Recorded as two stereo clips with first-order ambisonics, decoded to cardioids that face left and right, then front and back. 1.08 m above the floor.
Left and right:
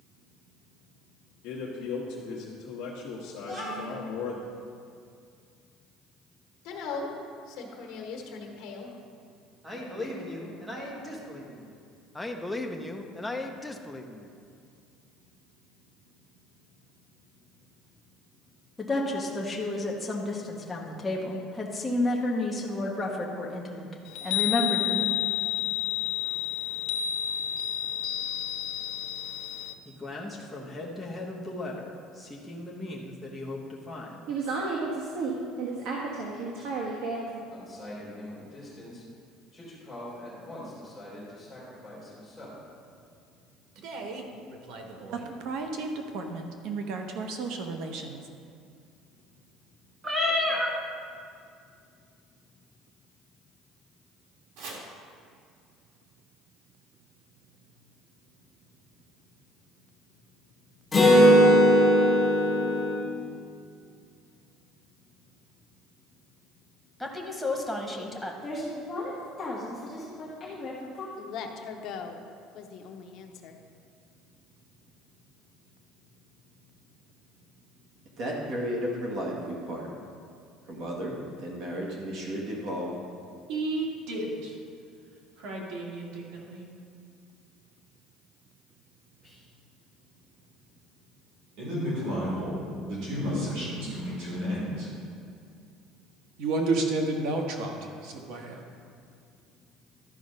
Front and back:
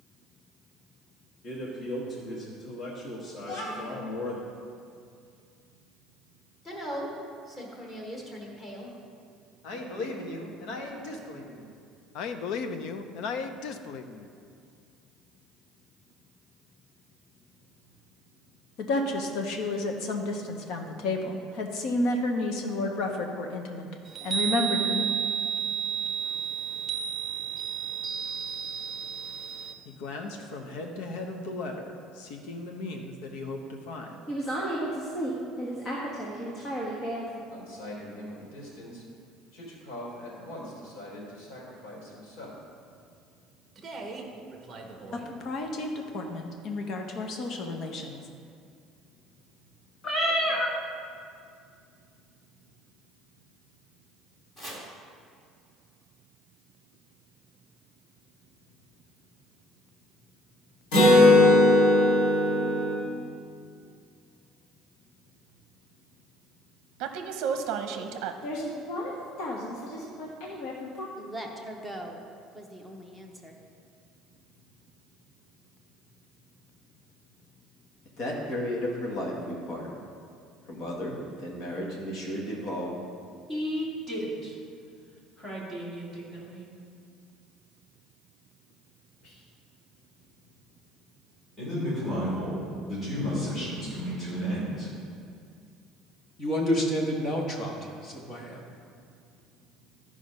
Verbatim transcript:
It appealed to his intellectual side far more than... Dunno, said Cornelius, turning pale. I ain't believing you, and I ain't disbelieving you. I ain't believing you, and I ain't disbelieving you. The Duchess, though she was at some distance down the table, had seen that her niece and Lord Rufford were intimate, and remembered him. He glanced from head to head of the letter, seeking the means that he hoped to find. He was unable to sleep, and his appetite entirely failed him. On sighting him at a distance, Chichikov at once decided to sacrifice himself. Today, replied the boy, a propriety of deportment in regard to our social relations. Nothing is so astonishing to us. There's one of thousands that isn't put anywhere from that. Let her go, was the only answer. At that period of her life we part. Her mother, then married to Monsieur de Paul. He did, cried Davy indignantly. In the Mikolai Hall, the Duma session is coming to an end. You understand it now, Trot, said my aunt.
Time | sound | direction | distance
1.4 | a man speaking | 55° left | 1.2 m
3.4 | a child speaking | 40° right | 4 m
6.7 | a woman speaking | 70° left | 1.5 m
9.6 | a man speaking | 10° right | 1.5 m
12.2 | a man speaking | 5° left | 0.6 m
18.8 | a woman speaking | 10° left | 0.9 m
24.1 | a chime | 105° left | 0.7 m
29.9 | a man speaking | straight ahead | 0.8 m
34.3 | a woman speaking | 65° right | 1.2 m
37.5 | a man speaking | straight ahead | 3.5 m
43.8 | a man speaking | 110° right | 1.3 m
45.1 | a woman speaking | 55° right | 0.8 m
50.0 | a cat meowing | 40° right | 1.1 m
54.6 | chopping | 70° right | 1.8 m
60.9 | a guitar | 5° left | 3.5 m
67.0 | a woman speaking | 175° right | 0.7 m
68.4 | a woman speaking | 20° left | 1.2 m
71.2 | a woman speaking | 80° left | 0.8 m
78.0 | a man speaking | 45° right | 1.8 m
83.5 | a woman speaking | 70° right | 2 m
89.2 | whispering | 20° right | 2 m
91.6 | a man speaking | 70° right | 4 m
96.4 | a man speaking | 65° right | 1.4 m